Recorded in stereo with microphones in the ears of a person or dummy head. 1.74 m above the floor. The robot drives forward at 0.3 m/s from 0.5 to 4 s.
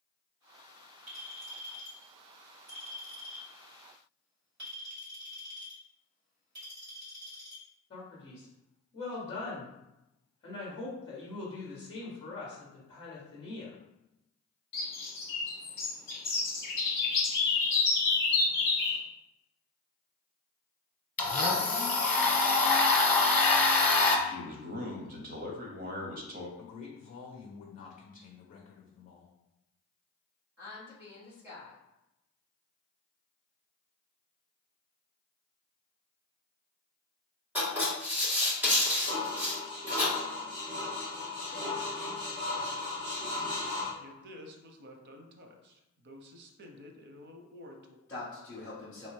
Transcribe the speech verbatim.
Socrates, well done, and I hope that you will do the same for us at the Panathenaeum. He was groomed until every wire was taut. A great volume would not contain the record of them all. On to be in the sky. If this was left untouched, though suspended in a little oratory, stopped to help himself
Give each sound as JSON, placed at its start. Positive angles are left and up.
{"t": 1.1, "sound": "a clink", "side_deg": -45, "distance_m": 2.0}
{"t": 7.9, "sound": "a man speaking", "side_deg": 20, "distance_m": 1.4}
{"t": 14.7, "sound": "a bird", "side_deg": 45, "distance_m": 1.0}
{"t": 21.2, "sound": "a blender", "side_deg": 20, "distance_m": 0.7}
{"t": 24.3, "sound": "a man speaking", "side_deg": -40, "distance_m": 0.6}
{"t": 26.6, "sound": "a man speaking", "side_deg": 35, "distance_m": 1.0}
{"t": 30.6, "sound": "a woman speaking", "side_deg": -15, "distance_m": 0.9}
{"t": 37.5, "sound": "writing", "side_deg": -10, "distance_m": 1.7}
{"t": 39.1, "sound": "dishes clattering", "side_deg": -50, "distance_m": 1.3}
{"t": 44.0, "sound": "a man speaking", "side_deg": -50, "distance_m": 0.5}
{"t": 48.1, "sound": "a man speaking", "side_deg": 10, "distance_m": 0.8}